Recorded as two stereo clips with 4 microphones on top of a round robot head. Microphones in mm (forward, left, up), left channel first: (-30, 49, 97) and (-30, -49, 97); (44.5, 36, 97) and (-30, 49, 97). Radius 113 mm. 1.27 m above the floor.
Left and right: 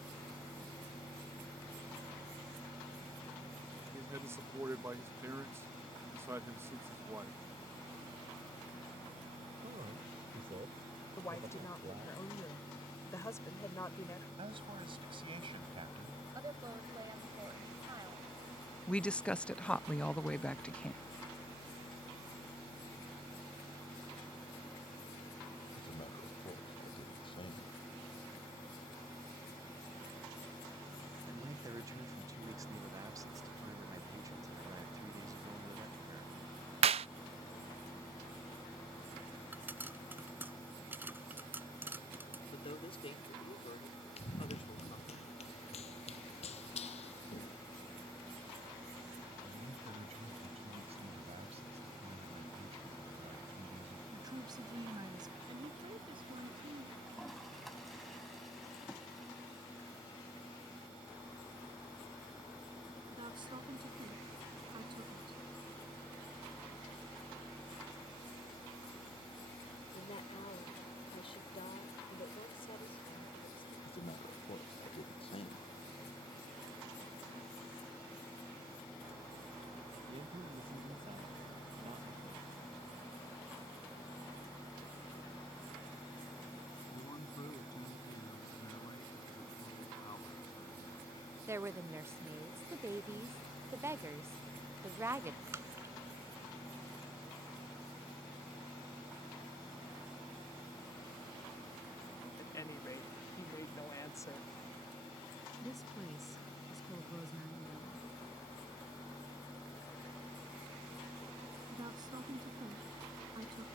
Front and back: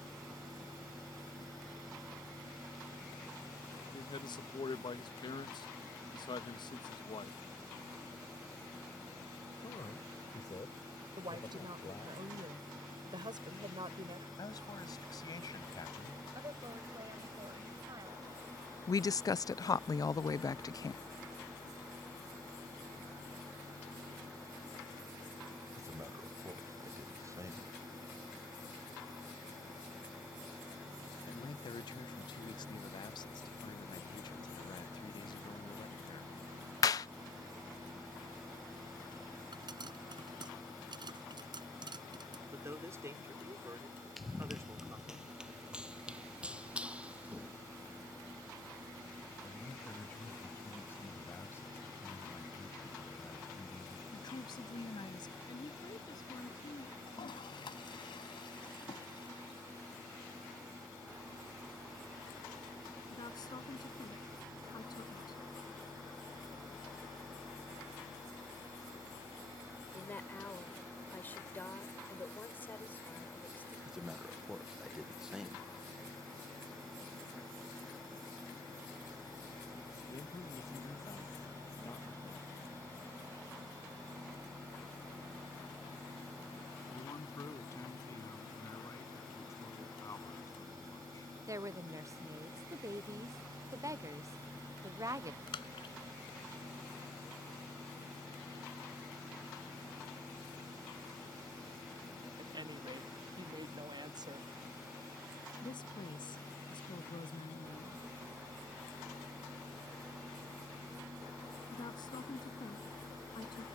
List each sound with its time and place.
3.9 s a man speaking: 25° right
9.6 s a man speaking: 55° right
11.2 s a woman speaking: 150° left
14.4 s a man speaking: 50° right
16.4 s a woman speaking: 140° right
18.9 s a woman speaking: 15° left
25.8 s a man speaking: 120° left
31.3 s a man speaking: 35° right
36.8 s a clap: 60° right
39.5 s a pop: 160° right
42.5 s a man speaking: 115° left
44.2 s running footsteps: 80° left; by 47.5 s 100° left
49.4 s a man speaking: 75° right
54.1 s a woman speaking: 40° right
55.5 s a woman speaking: 50° right
57.1 s a toilet flushing: straight ahead
63.1 s a woman speaking: 45° right
69.9 s a woman speaking: 55° left
73.8 s a man speaking: 90° left
80.1 s a man speaking: 60° right
86.9 s a man speaking: 35° left
91.5 s a woman speaking: 150° right
95.5 s a splash: 25° right
102.4 s a woman speaking: 150° left
105.6 s a woman speaking: straight ahead
111.7 s a woman speaking: 40° right